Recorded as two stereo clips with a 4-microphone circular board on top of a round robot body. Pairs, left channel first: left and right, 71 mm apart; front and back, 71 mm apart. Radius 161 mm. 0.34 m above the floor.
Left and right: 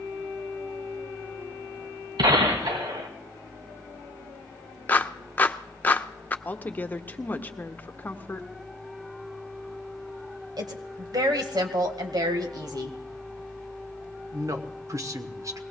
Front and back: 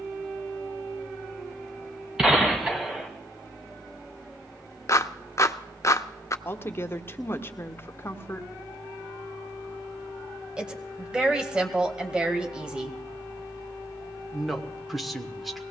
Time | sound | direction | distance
2.2 | a gunshot | 100° right | 2.5 m
4.9 | a clap | 30° left | 0.8 m
6.5 | a woman speaking | 40° left | 1.3 m
10.6 | a woman speaking | 105° right | 2 m
14.3 | a man speaking | 90° right | 1.2 m